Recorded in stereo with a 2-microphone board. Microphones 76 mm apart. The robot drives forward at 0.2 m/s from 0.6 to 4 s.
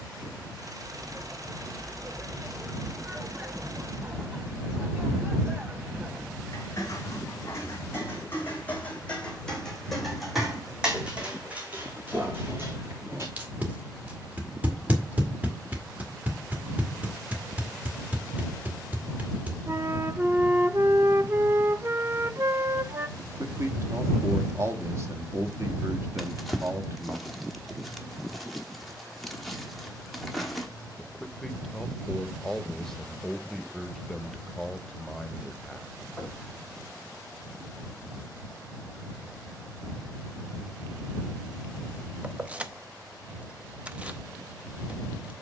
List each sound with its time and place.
0.8 s laughter: 15° right (ahead or behind), 1.5 m; by 6.4 s 25° right (ahead or behind), 1.0 m
6.5 s footsteps: 45° left (ahead or behind), 2.5 m; by 13.3 s 35° right (ahead or behind), 2.5 m
13.4 s tape being pulled: 20° right (ahead or behind), 2.0 m
19.7 s a flute: 35° right (ahead or behind), 0.5 m
23.2 s a man speaking: 35° right (ahead or behind), 1.3 m
26.2 s a drawer: centre (ahead or behind), 1.2 m
31.0 s a man speaking: 5° left (ahead or behind), 0.8 m
36.2 s knocking: 20° left (ahead or behind), 4.5 m
42.2 s keys jangling: 15° right (ahead or behind), 0.7 m